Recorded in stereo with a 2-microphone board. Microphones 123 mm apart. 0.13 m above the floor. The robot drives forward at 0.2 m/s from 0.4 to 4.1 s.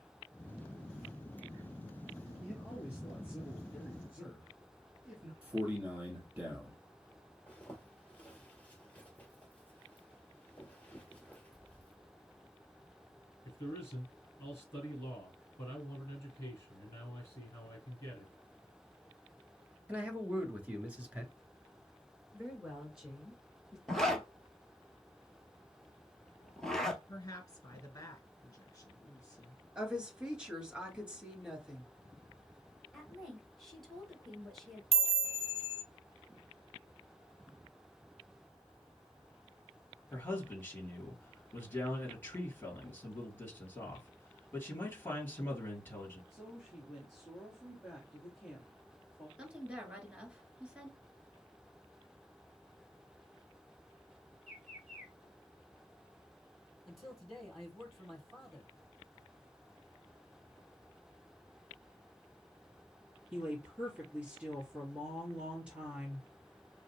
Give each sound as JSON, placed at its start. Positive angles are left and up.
{"t": 2.4, "sound": "a man speaking", "side_deg": -15, "distance_m": 1.6}
{"t": 5.4, "sound": "a man speaking", "side_deg": -15, "distance_m": 3.0}
{"t": 7.5, "sound": "a zipper", "side_deg": 10, "distance_m": 2.0}
{"t": 13.4, "sound": "a man speaking", "side_deg": 25, "distance_m": 1.6}
{"t": 19.9, "sound": "a man speaking", "side_deg": -10, "distance_m": 1.4}
{"t": 22.3, "sound": "a woman speaking", "side_deg": -5, "distance_m": 1.5}
{"t": 23.9, "sound": "a zipper", "side_deg": 5, "distance_m": 1.0}
{"t": 27.1, "sound": "a woman speaking", "side_deg": 30, "distance_m": 1.8}
{"t": 29.8, "sound": "a woman speaking", "side_deg": -10, "distance_m": 1.8}
{"t": 32.9, "sound": "a woman speaking", "side_deg": 0, "distance_m": 3.0}
{"t": 34.9, "sound": "a chime", "side_deg": 70, "distance_m": 0.7}
{"t": 40.1, "sound": "a man speaking", "side_deg": 15, "distance_m": 2.5}
{"t": 46.3, "sound": "a woman speaking", "side_deg": -5, "distance_m": 2.5}
{"t": 49.4, "sound": "a woman speaking", "side_deg": -10, "distance_m": 1.8}
{"t": 54.5, "sound": "a bird", "side_deg": -10, "distance_m": 1.4}
{"t": 56.9, "sound": "a man speaking", "side_deg": 0, "distance_m": 3.5}
{"t": 63.3, "sound": "a woman speaking", "side_deg": -10, "distance_m": 2.5}